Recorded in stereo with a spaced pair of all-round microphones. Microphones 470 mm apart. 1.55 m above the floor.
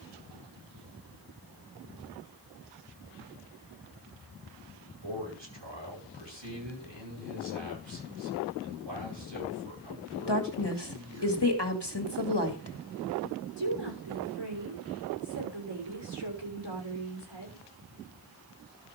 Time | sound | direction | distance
5.0 | a man speaking | 60° right (ahead or behind) | 9.5 m
10.3 | a woman speaking | 60° left (ahead or behind) | 2.5 m
13.4 | a woman speaking | 65° right (ahead or behind) | 6.5 m